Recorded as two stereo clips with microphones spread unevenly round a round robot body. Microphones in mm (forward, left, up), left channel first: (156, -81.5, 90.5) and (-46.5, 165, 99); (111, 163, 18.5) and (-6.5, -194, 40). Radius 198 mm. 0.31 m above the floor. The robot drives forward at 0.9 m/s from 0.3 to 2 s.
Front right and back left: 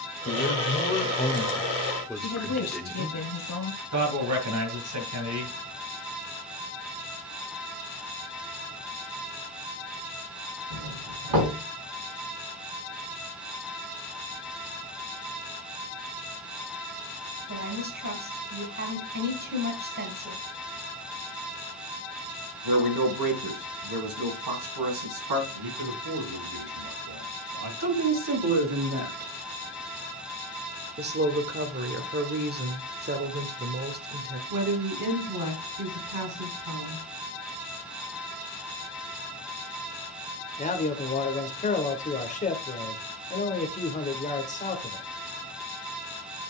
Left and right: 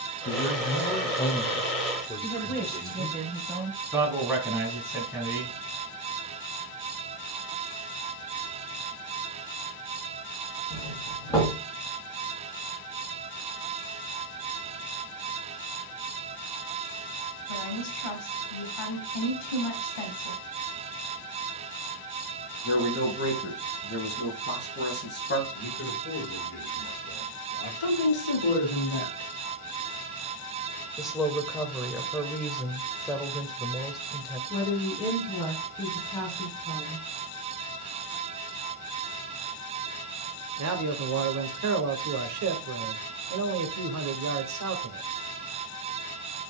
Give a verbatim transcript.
Gouvernement owned was He had wished to live in his own. God will recognize it, said Kennedy. But I mistrust you hadn't any too much sense yet. There were no breakers. There was no phosphorescent spark. We could afford litigation like that. Right? Something simpler than that. The slow recovery of her reason settled into the most intense. Whether the intellect is a passive power. Now the open water runs parallel to our ship, rather, and only a few hundred yards south of it.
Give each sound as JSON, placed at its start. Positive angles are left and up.
{"t": 0.2, "sound": "a man speaking", "azimuth_deg": 5, "distance_m": 2.0}
{"t": 2.2, "sound": "a woman speaking", "azimuth_deg": -45, "distance_m": 1.9}
{"t": 3.9, "sound": "a man speaking", "azimuth_deg": 165, "distance_m": 2.5}
{"t": 10.7, "sound": "a doorbell", "azimuth_deg": 150, "distance_m": 5.0}
{"t": 17.5, "sound": "a woman speaking", "azimuth_deg": 80, "distance_m": 2.5}
{"t": 22.6, "sound": "a man speaking", "azimuth_deg": 135, "distance_m": 4.0}
{"t": 25.5, "sound": "a man speaking", "azimuth_deg": 135, "distance_m": 7.0}
{"t": 27.8, "sound": "a woman speaking", "azimuth_deg": 95, "distance_m": 2.5}
{"t": 31.0, "sound": "a woman speaking", "azimuth_deg": 160, "distance_m": 1.2}
{"t": 34.5, "sound": "a woman speaking", "azimuth_deg": 150, "distance_m": 4.0}
{"t": 40.6, "sound": "a man speaking", "azimuth_deg": -105, "distance_m": 1.6}